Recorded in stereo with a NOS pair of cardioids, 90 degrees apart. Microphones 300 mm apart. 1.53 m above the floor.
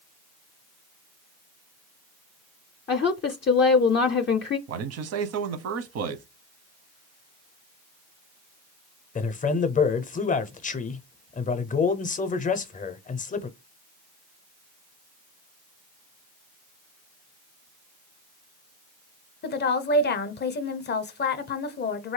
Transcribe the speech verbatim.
I hope this delay will not have increased. Why didn't you say so in the first place? Then her friend the bird flew out of the tree and brought a gold and silver dress for her and slipper. So the dolls lay down, placing themselves flat upon the floor.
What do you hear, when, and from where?
2.9 s a woman speaking: 40° left, 0.5 m
4.7 s a man speaking: 60° right, 0.7 m
9.2 s a man speaking: 30° left, 0.6 m
19.4 s a woman speaking: 35° left, 0.7 m